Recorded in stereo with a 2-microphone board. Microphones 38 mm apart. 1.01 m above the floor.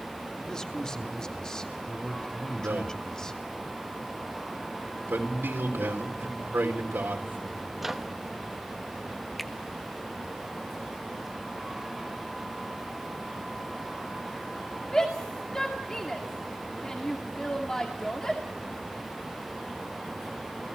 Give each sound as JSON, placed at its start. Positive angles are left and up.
{"t": 0.4, "sound": "a man speaking", "side_deg": 20, "distance_m": 2.5}
{"t": 2.6, "sound": "a man speaking", "side_deg": -75, "distance_m": 4.0}
{"t": 7.8, "sound": "a microwave", "side_deg": -5, "distance_m": 0.9}
{"t": 9.4, "sound": "a finger snap", "side_deg": 5, "distance_m": 1.1}
{"t": 14.9, "sound": "a shout", "side_deg": 20, "distance_m": 2.0}